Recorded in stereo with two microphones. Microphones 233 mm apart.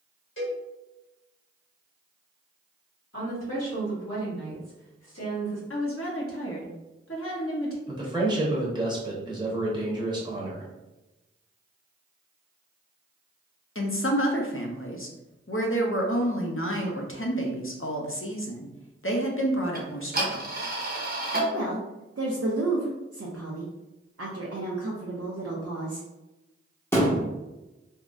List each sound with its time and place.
0.4 s a cowbell: 55° left (ahead or behind), 1.8 m
3.1 s a woman speaking: 85° left, 1.5 m
5.7 s a woman speaking: 60° left (ahead or behind), 0.9 m
7.9 s a man speaking: 15° right (ahead or behind), 1.0 m
13.8 s a woman speaking: 55° left (ahead or behind), 0.6 m
19.8 s ticking: 40° right (ahead or behind), 0.6 m
21.5 s a woman speaking: 70° right (ahead or behind), 0.5 m
26.9 s a thud: 10° left (ahead or behind), 0.8 m